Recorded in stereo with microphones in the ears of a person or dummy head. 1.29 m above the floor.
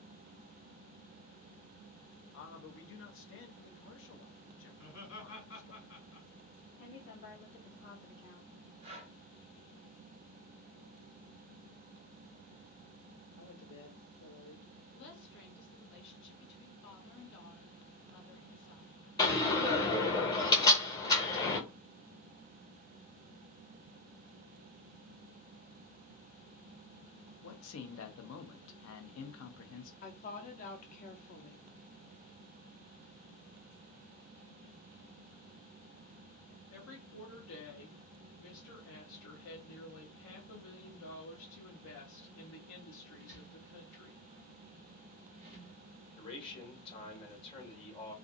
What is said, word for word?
Uh, but we do not stand for the commercial line. Can you come by and look at the profit account? I went to bed early. Less strained is the relationship between father and daughter, mother and son. What seemed at the moment an incomprehensible. I thought it out carefully. Every quarter day, Mister Astor had nearly half a million dollars to invest in the industries of the country. Duration, time, and eternity all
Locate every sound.
2.3 s a man speaking: 60° left (ahead or behind), 0.6 m
4.7 s laughter: 75° left (ahead or behind), 1.8 m
6.8 s a woman speaking: 70° left (ahead or behind), 1.3 m
8.8 s breathing: 35° right (ahead or behind), 0.6 m
13.4 s a man speaking: 60° left (ahead or behind), 1.1 m
14.9 s a woman speaking: 65° left (ahead or behind), 1.4 m
19.2 s a door slam: 15° left (ahead or behind), 0.9 m
27.4 s a man speaking: 70° left (ahead or behind), 0.6 m
30.0 s a woman speaking: 40° left (ahead or behind), 0.8 m
36.7 s a woman speaking: 70° left (ahead or behind), 0.8 m
43.2 s a squeak: 35° right (ahead or behind), 1.1 m
46.2 s a man speaking: 30° left (ahead or behind), 1.5 m